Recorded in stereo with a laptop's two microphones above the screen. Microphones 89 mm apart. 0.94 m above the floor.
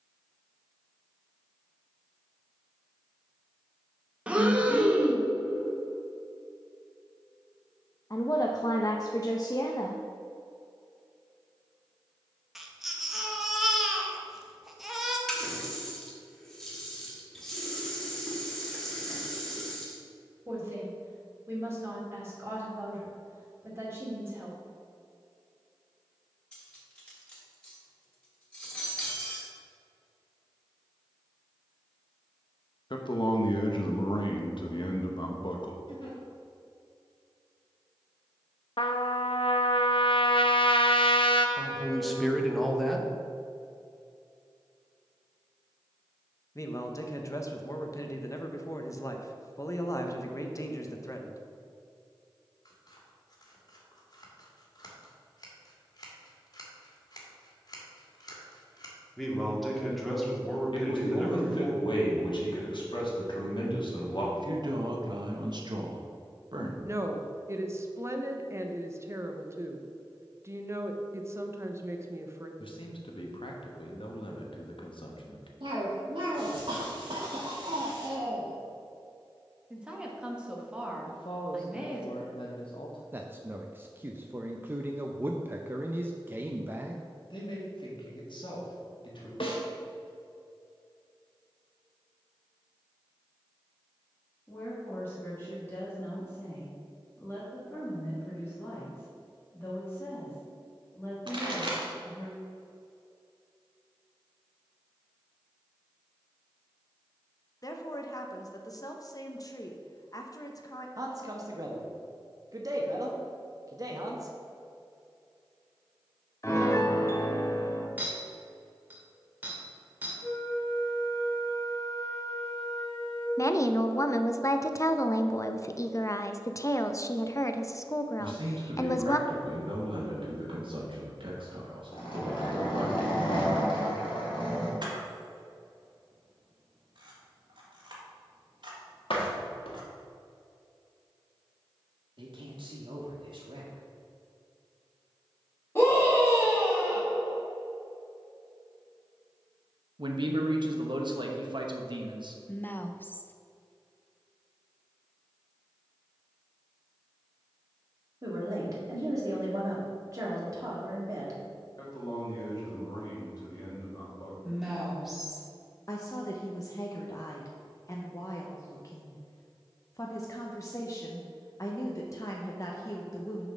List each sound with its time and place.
4.3 s breathing: 15° right (ahead or behind), 0.8 m
8.1 s a woman speaking: 40° left (ahead or behind), 0.6 m
12.6 s a baby crying: centre (ahead or behind), 0.7 m
15.3 s a running tap: 5° left (ahead or behind), 1.2 m
20.4 s a woman speaking: 30° right (ahead or behind), 2.5 m
26.5 s cutlery clinking: 10° left (ahead or behind), 2.5 m
32.9 s a man speaking: 65° left (ahead or behind), 0.7 m
35.9 s a giggle: 60° left (ahead or behind), 2.0 m
38.8 s a trumpet: 75° left (ahead or behind), 0.5 m
41.6 s a man speaking: centre (ahead or behind), 0.8 m
46.5 s a man speaking: 35° left (ahead or behind), 0.8 m
52.6 s scissors: 45° left (ahead or behind), 1.8 m
59.2 s a man speaking: centre (ahead or behind), 2 m
60.7 s a man speaking: 65° left (ahead or behind), 1.7 m
64.3 s a man speaking: 55° right (ahead or behind), 1.0 m
66.8 s a woman speaking: 30° right (ahead or behind), 0.7 m
72.6 s a man speaking: 70° left (ahead or behind), 1.0 m
75.6 s a cough: 60° right (ahead or behind), 1.6 m
79.7 s a woman speaking: 10° right (ahead or behind), 1.5 m
81.1 s a man speaking: 70° left (ahead or behind), 0.7 m
83.1 s a man speaking: 25° right (ahead or behind), 0.6 m
87.3 s a man speaking: 60° left (ahead or behind), 1.9 m
89.4 s a snare drum: 75° left (ahead or behind), 1.3 m
94.5 s a woman speaking: 25° left (ahead or behind), 1.4 m
101.3 s a pop: 65° right (ahead or behind), 2 m
107.6 s a woman speaking: 40° left (ahead or behind), 0.8 m
111.0 s a man speaking: 40° right (ahead or behind), 1.0 m
116.4 s a piano: 35° left (ahead or behind), 0.7 m
118.0 s a clink: 20° right (ahead or behind), 2.5 m
120.2 s a flute: 15° left (ahead or behind), 2.5 m
123.4 s a woman speaking: 35° left (ahead or behind), 0.6 m
128.2 s a man speaking: 65° right (ahead or behind), 1.2 m
131.9 s a zipper: 65° left (ahead or behind), 3 m
134.8 s a camera shutter: 55° right (ahead or behind), 1.6 m
139.1 s a door slam: 80° left, 1.4 m
142.2 s a man speaking: 65° right (ahead or behind), 1.9 m
145.8 s a scream: 30° left (ahead or behind), 2.5 m
150.0 s a man speaking: 60° right (ahead or behind), 1.0 m
152.5 s a woman speaking: 20° left (ahead or behind), 0.5 m
158.2 s a woman speaking: 40° right (ahead or behind), 1.8 m
161.8 s a man speaking: 45° left (ahead or behind), 2 m
164.4 s a woman speaking: 5° right (ahead or behind), 1.8 m
165.9 s a woman speaking: 40° left (ahead or behind), 0.7 m